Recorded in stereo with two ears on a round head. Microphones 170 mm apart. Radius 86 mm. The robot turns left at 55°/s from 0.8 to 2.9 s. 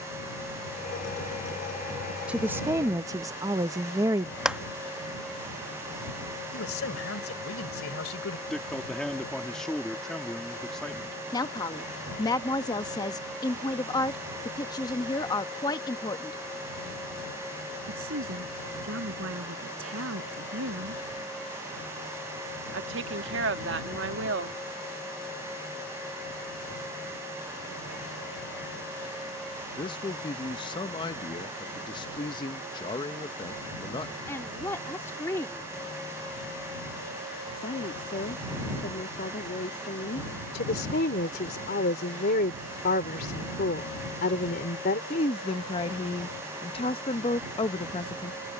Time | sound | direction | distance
2.3 | a woman speaking | 5° right (ahead or behind) | ?
4.5 | a clap | 5° right (ahead or behind) | ?
6.5 | a man speaking | 80° left | ?
8.5 | a man speaking | 5° left (ahead or behind) | ?
11.3 | a woman speaking | 20° left (ahead or behind) | ?
17.9 | a woman speaking | 85° right | ?
22.7 | a woman speaking | 65° right (ahead or behind) | ?
29.7 | a man speaking | 25° left (ahead or behind) | ?
34.3 | a woman speaking | 15° left (ahead or behind) | ?
37.5 | a woman speaking | 45° left (ahead or behind) | ?
40.5 | a woman speaking | 50° left (ahead or behind) | ?
45.1 | a woman speaking | 30° left (ahead or behind) | ?